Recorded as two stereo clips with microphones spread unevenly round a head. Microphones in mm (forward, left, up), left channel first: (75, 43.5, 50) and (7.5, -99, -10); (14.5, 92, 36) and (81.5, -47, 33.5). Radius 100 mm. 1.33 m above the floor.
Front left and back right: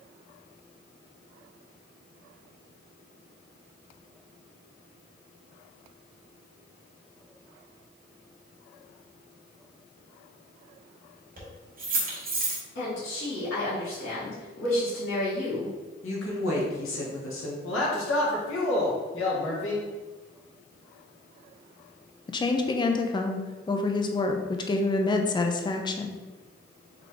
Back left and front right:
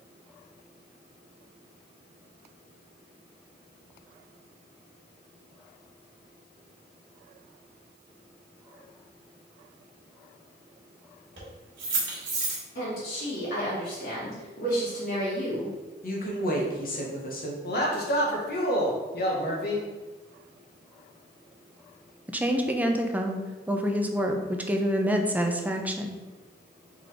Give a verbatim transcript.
And she, I understand, wishes to marry you. You can wait, he said with a sip. We'll have to stop for fuel, yelled Murphy. A change began to come over his work, which gave him immense satisfaction.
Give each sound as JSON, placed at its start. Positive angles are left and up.
{"t": 11.4, "sound": "keys jangling", "azimuth_deg": -80, "distance_m": 1.3}
{"t": 12.8, "sound": "a woman speaking", "azimuth_deg": 95, "distance_m": 1.9}
{"t": 16.0, "sound": "a woman speaking", "azimuth_deg": 85, "distance_m": 1.2}
{"t": 17.6, "sound": "a man speaking", "azimuth_deg": 95, "distance_m": 1.4}
{"t": 22.3, "sound": "a woman speaking", "azimuth_deg": 15, "distance_m": 0.5}